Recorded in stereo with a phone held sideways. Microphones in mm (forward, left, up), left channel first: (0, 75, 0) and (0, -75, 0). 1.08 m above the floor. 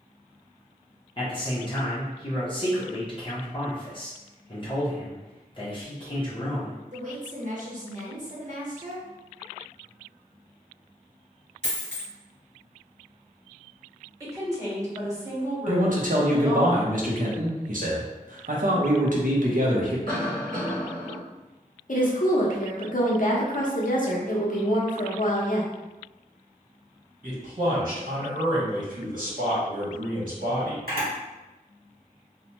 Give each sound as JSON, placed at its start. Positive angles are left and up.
{"t": 1.2, "sound": "a man speaking", "side_deg": 35, "distance_m": 0.7}
{"t": 6.9, "sound": "a woman speaking", "side_deg": -55, "distance_m": 1.1}
{"t": 11.6, "sound": "a dropped coin", "side_deg": -50, "distance_m": 1.3}
{"t": 14.2, "sound": "a woman speaking", "side_deg": -20, "distance_m": 1.1}
{"t": 15.7, "sound": "a man speaking", "side_deg": -65, "distance_m": 0.7}
{"t": 20.1, "sound": "a cough", "side_deg": -65, "distance_m": 1.5}
{"t": 21.9, "sound": "a woman speaking", "side_deg": 65, "distance_m": 0.7}
{"t": 27.2, "sound": "a man speaking", "side_deg": -65, "distance_m": 1.6}
{"t": 30.9, "sound": "a camera shutter", "side_deg": -80, "distance_m": 1.3}